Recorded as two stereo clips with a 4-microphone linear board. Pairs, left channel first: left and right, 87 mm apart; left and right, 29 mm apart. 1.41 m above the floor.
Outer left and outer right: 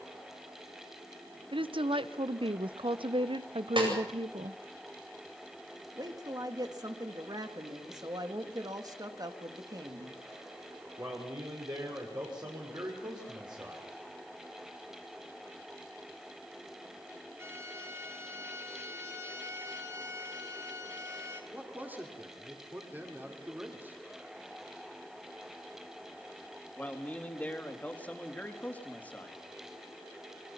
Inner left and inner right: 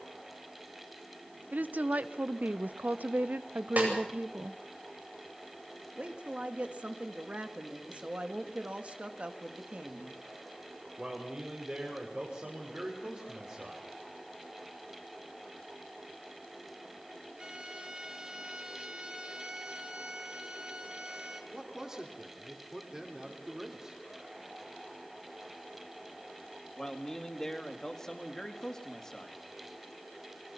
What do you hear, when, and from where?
1.5 s a woman speaking: 70° right (ahead or behind), 1.0 m
3.8 s a snare drum: 65° right (ahead or behind), 9 m
6.0 s a woman speaking: 45° right (ahead or behind), 2 m
11.0 s a man speaking: 50° right (ahead or behind), 6 m
17.4 s a violin: 30° right (ahead or behind), 2.5 m
21.5 s a man speaking: 20° right (ahead or behind), 3.5 m
26.8 s a man speaking: 15° left (ahead or behind), 3 m